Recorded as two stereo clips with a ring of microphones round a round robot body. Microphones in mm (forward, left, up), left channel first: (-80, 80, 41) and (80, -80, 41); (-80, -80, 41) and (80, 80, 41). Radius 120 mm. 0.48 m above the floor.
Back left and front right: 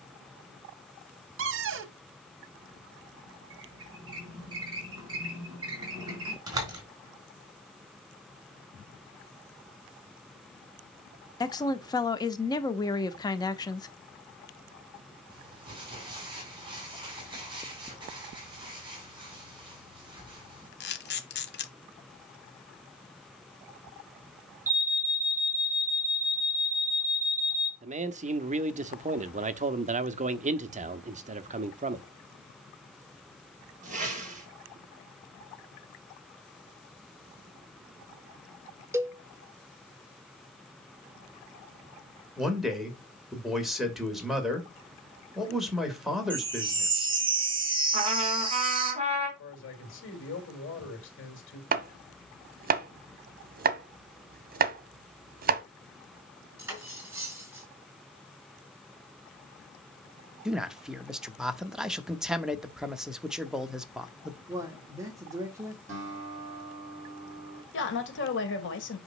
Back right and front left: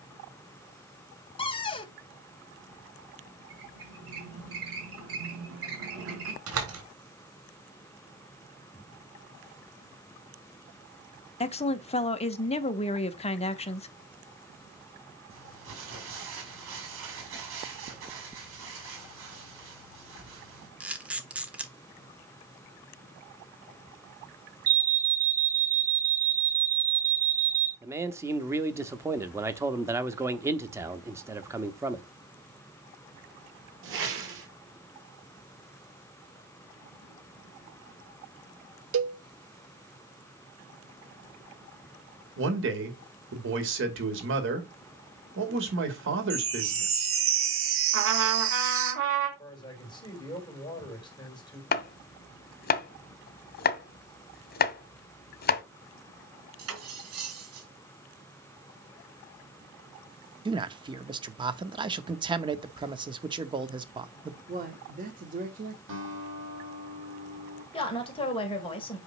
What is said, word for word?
Excellent fellow is never weary of kind actions. The man seemed really disappointed when I told him that I was going into town instead of coming from it. One day, the boy said to his mother, "What was my father's business?" As far as I can see, the open water extends to... Do not fear, Mister Boffin, that I shall contaminate the premises which your gold has bought. But what? That's a direct one? You ought not to throw away her voice and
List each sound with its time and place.
1.4 s a cupboard door: 70° right, 0.9 m
3.5 s a squeak: 25° left, 4.5 m
6.5 s a door slam: 30° left, 4 m
11.4 s a woman speaking: 170° right, 0.8 m
15.3 s crumpling: 25° left, 4 m
20.8 s a camera shutter: 125° left, 1.2 m
24.7 s an alarm: straight ahead, 3.5 m
27.8 s a man speaking: 25° right, 0.8 m
33.8 s a whoosh: 10° left, 3.5 m
38.9 s a cowbell: 35° left, 0.9 m
42.4 s a man speaking: 45° left, 2.5 m
46.3 s a chime: 25° left, 1.7 m
47.9 s a trumpet: 15° left, 3 m
49.4 s a man speaking: 155° left, 3 m
51.7 s chopping: 90° right, 0.9 m
56.6 s cutlery clinking: 35° left, 3.5 m
60.5 s a man speaking: 40° left, 0.7 m
64.5 s a man speaking: 25° left, 1.2 m
65.9 s a guitar: 10° left, 4.5 m
67.7 s a woman speaking: 160° left, 2 m